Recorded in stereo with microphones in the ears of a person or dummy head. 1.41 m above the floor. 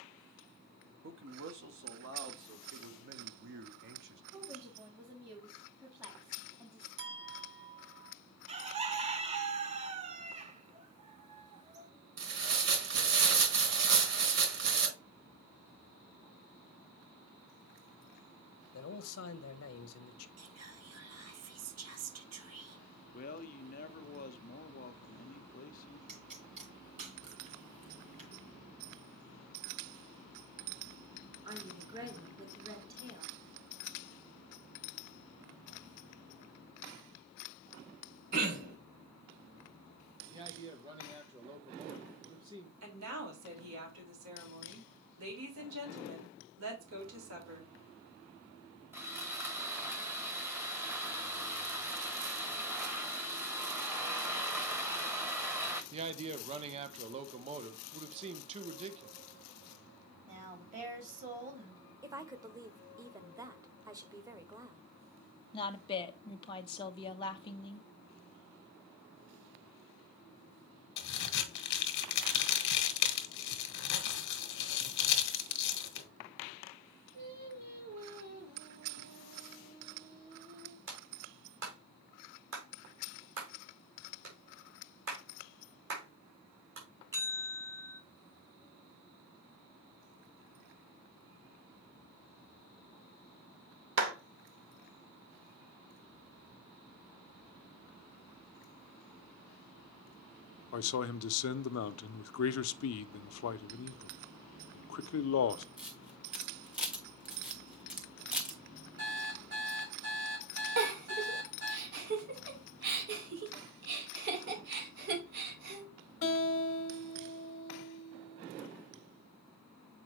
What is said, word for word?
Who can whistle so loud so it was many weird, anxious... Poor Winterbourne was amused, perplexed, and dis... They all signed their names in the... You know your life is just a dream. Well, you never was more welcome any place you... Are you the greyhound with the red tail? The idea of running after a locomotive would seem... And now, said he after the ceremony, ladies and gentlemen, let's go to supper. The idea of running after a locomotive would have seemed too ridiculous. Now, bare soul. If I could believe even that, I should be very glad. Not a bit, replied Sylvia laughingly. I saw him descend the mountain with greater speed than the flight of an eagle, quickly lost.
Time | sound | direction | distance
1.0 | a man speaking | 55° right (ahead or behind) | 0.9 m
2.7 | a man speaking | 55° right (ahead or behind) | 0.9 m
4.3 | a woman speaking | 15° right (ahead or behind) | 2.5 m
7.0 | a clink | 55° right (ahead or behind) | 1.8 m
8.5 | a bird | 30° right (ahead or behind) | 0.6 m
12.2 | tearing paper | 60° right (ahead or behind) | 4 m
18.7 | a man speaking | 85° left | 0.8 m
20.4 | whispering | 80° right | 2 m
23.1 | a man speaking | 45° left (ahead or behind) | 1.0 m
26.1 | a pop | 35° right (ahead or behind) | 3 m
31.4 | a woman speaking | 20° right (ahead or behind) | 3.5 m
38.3 | throat clearing | 55° right (ahead or behind) | 3 m
40.3 | a man speaking | 25° right (ahead or behind) | 1.1 m
42.8 | a woman speaking | 85° right | 4.5 m
48.9 | sawing | 10° right (ahead or behind) | 0.9 m
55.9 | a man speaking | 35° right (ahead or behind) | 0.8 m
60.3 | a woman speaking | 40° right (ahead or behind) | 2 m
62.0 | a woman speaking | 15° right (ahead or behind) | 0.9 m
65.5 | a woman speaking | 30° left (ahead or behind) | 1.0 m
71.0 | a crack | 65° left (ahead or behind) | 1.4 m
77.1 | singing | 40° right (ahead or behind) | 5 m
80.9 | a clap | 60° right (ahead or behind) | 4 m
87.1 | a bell | 15° right (ahead or behind) | 0.9 m
94.0 | a clap | 70° right (ahead or behind) | 2 m
100.7 | a man speaking | 85° left | 0.5 m
105.8 | a camera shutter | 5° right (ahead or behind) | 1.4 m
109.0 | an alarm clock | 55° right (ahead or behind) | 5.5 m
110.8 | a giggle | 60° right (ahead or behind) | 2.5 m
116.2 | a guitar | 45° left (ahead or behind) | 1.3 m